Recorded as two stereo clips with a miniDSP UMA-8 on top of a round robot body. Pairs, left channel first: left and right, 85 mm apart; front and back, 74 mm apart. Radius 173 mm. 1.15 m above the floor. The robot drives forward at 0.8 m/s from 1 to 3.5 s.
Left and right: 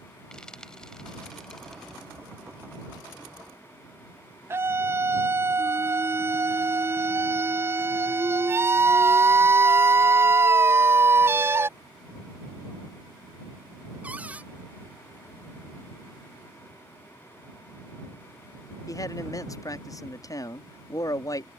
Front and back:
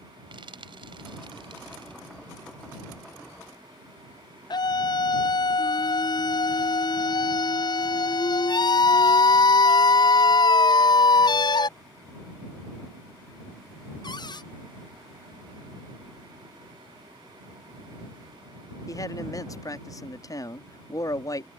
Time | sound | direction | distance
0.3 | frying | 175° left | ?
4.5 | a scream | 25° right | ?
14.0 | a cupboard door | 15° right | ?
18.9 | a man speaking | 40° left | ?